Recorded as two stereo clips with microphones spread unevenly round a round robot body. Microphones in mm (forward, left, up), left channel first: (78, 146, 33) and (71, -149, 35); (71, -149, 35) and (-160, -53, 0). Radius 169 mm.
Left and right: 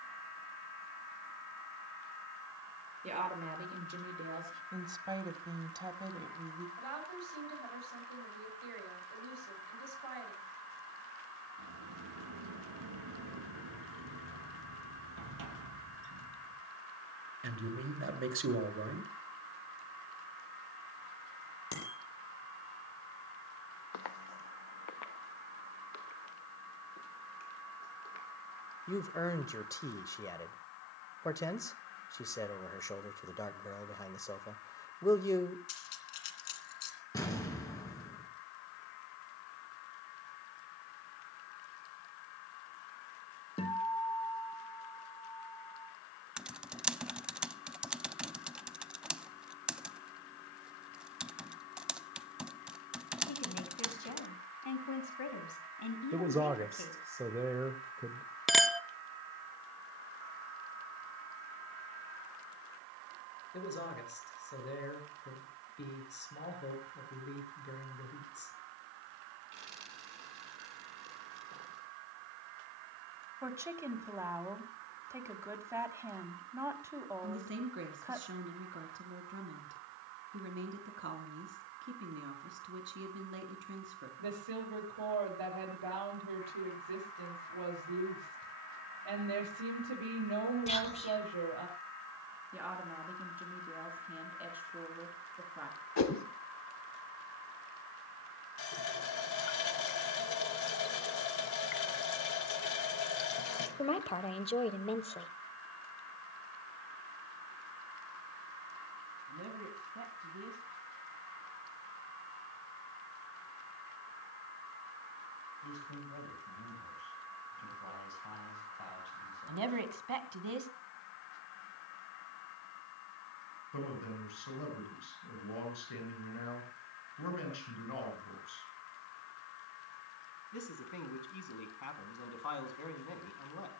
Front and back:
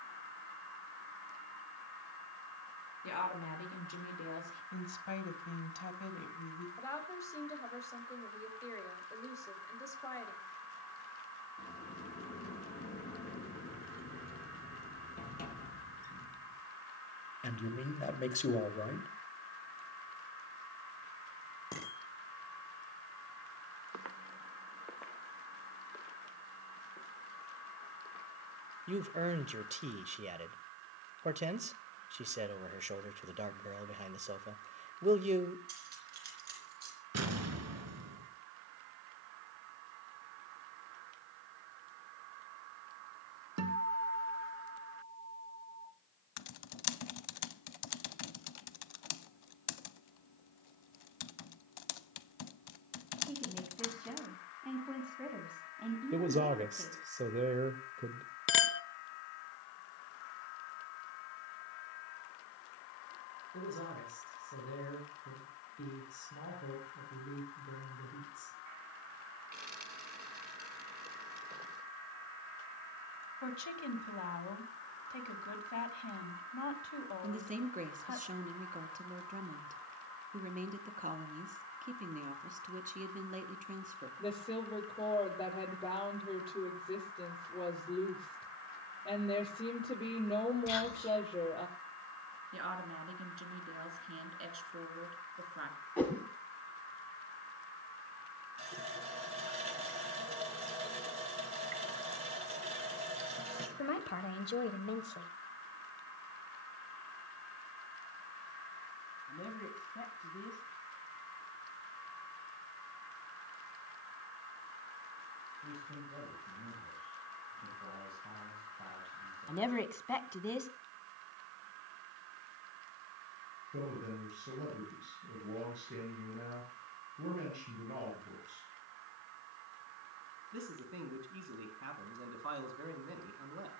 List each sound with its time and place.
3.0 s a woman speaking: 25° right, 6 m; by 4.6 s 45° right, 6.5 m
4.7 s a woman speaking: 15° right, 2.5 m
6.8 s a woman speaking: 100° right, 7 m
11.6 s a sliding door: 75° right, 4 m
17.4 s a man speaking: 80° right, 2.0 m
21.7 s a bicycle bell: 60° left, 8 m
23.9 s footsteps: 115° left, 0.7 m; by 28.2 s 50° left, 6 m
28.9 s a man speaking: 160° left, 1.0 m
35.7 s cutlery clinking: 100° left, 2.5 m
37.1 s an explosion: 170° left, 2.5 m
43.6 s a guitar: 160° left, 1.7 m
46.4 s typing on a keyboard: 5° right, 0.6 m
53.3 s a woman speaking: 75° left, 2.5 m
56.1 s a man speaking: 170° right, 1.1 m
58.5 s a clink: straight ahead, 1.1 m
63.5 s a man speaking: 35° left, 6 m
69.5 s frying: 150° right, 7.5 m
73.4 s a woman speaking: 10° right, 2.5 m
77.2 s a woman speaking: 145° right, 3 m
84.2 s a woman speaking: 95° right, 6.5 m
90.7 s whispering: 20° left, 8 m
92.5 s a woman speaking: 175° right, 3.5 m
96.0 s a whoosh: 65° left, 1.6 m
98.6 s a running tap: 95° left, 1.5 m
103.8 s a woman speaking: 25° left, 1.3 m
109.3 s a woman speaking: 70° right, 2.5 m
115.6 s a man speaking: 85° left, 8.5 m
119.5 s a woman speaking: 105° right, 2 m
123.7 s a man speaking: 90° left, 5.5 m
130.5 s a man speaking: 115° left, 3 m